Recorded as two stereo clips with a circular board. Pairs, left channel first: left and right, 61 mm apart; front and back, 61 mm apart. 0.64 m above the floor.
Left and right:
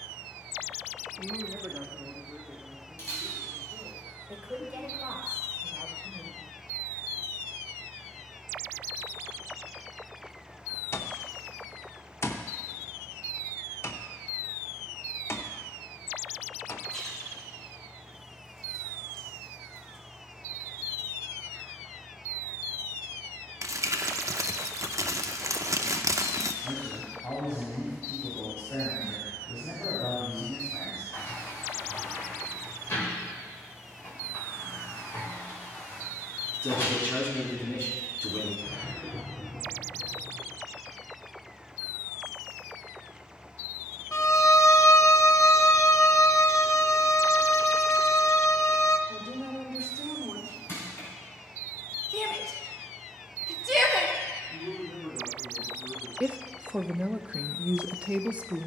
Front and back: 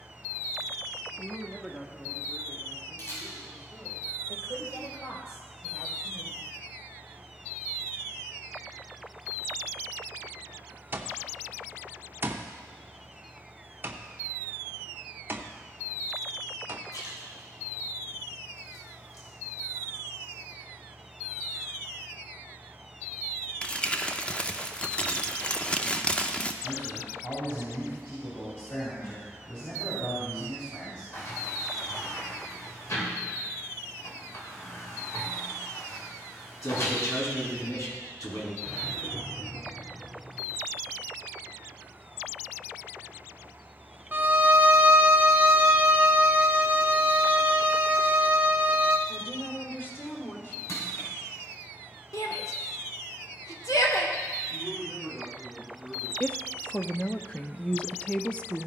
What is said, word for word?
You never got to know the They couldn't get across without a canoe. Always an inconceivable experiment. Was never above using his friends. So they chose me to the mission to win. I do not understand what. Damn it! Damn it! If for vanilla cream, use a tablespoon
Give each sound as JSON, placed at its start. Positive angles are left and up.
{"t": 1.2, "sound": "a man speaking", "azimuth_deg": -105, "distance_m": 1.1}
{"t": 3.0, "sound": "a camera shutter", "azimuth_deg": 40, "distance_m": 5.5}
{"t": 4.3, "sound": "a woman speaking", "azimuth_deg": -30, "distance_m": 2.0}
{"t": 10.9, "sound": "an alarm clock", "azimuth_deg": 130, "distance_m": 0.8}
{"t": 16.9, "sound": "a splash", "azimuth_deg": 5, "distance_m": 2.0}
{"t": 23.6, "sound": "crumpling", "azimuth_deg": -70, "distance_m": 0.6}
{"t": 26.6, "sound": "a man speaking", "azimuth_deg": 40, "distance_m": 3.5}
{"t": 31.1, "sound": "a sliding door", "azimuth_deg": 35, "distance_m": 3.0}
{"t": 36.6, "sound": "a man speaking", "azimuth_deg": 30, "distance_m": 5.0}
{"t": 38.6, "sound": "a whoosh", "azimuth_deg": -10, "distance_m": 4.0}
{"t": 44.1, "sound": "a violin", "azimuth_deg": 125, "distance_m": 0.6}
{"t": 49.1, "sound": "a woman speaking", "azimuth_deg": -45, "distance_m": 2.0}
{"t": 50.7, "sound": "crushing", "azimuth_deg": 35, "distance_m": 6.0}
{"t": 52.1, "sound": "a shout", "azimuth_deg": 0, "distance_m": 1.8}
{"t": 54.5, "sound": "a man speaking", "azimuth_deg": -75, "distance_m": 3.5}
{"t": 56.2, "sound": "a woman speaking", "azimuth_deg": -45, "distance_m": 0.5}